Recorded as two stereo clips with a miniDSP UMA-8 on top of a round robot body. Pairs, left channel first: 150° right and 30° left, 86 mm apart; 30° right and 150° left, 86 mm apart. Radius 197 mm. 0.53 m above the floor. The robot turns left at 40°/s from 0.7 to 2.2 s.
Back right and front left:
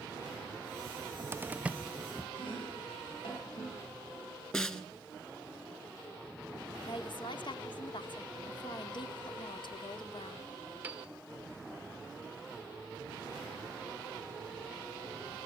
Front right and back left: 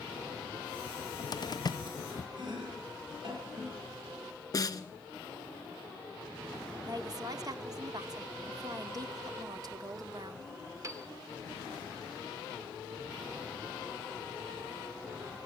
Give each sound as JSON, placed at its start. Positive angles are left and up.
{"t": 0.9, "sound": "a cupboard door", "azimuth_deg": -5, "distance_m": 0.6}
{"t": 2.4, "sound": "chopping", "azimuth_deg": -170, "distance_m": 10.0}
{"t": 4.5, "sound": "a snare drum", "azimuth_deg": -70, "distance_m": 1.8}
{"t": 6.9, "sound": "a woman speaking", "azimuth_deg": -165, "distance_m": 1.5}
{"t": 10.8, "sound": "a piano", "azimuth_deg": 100, "distance_m": 2.0}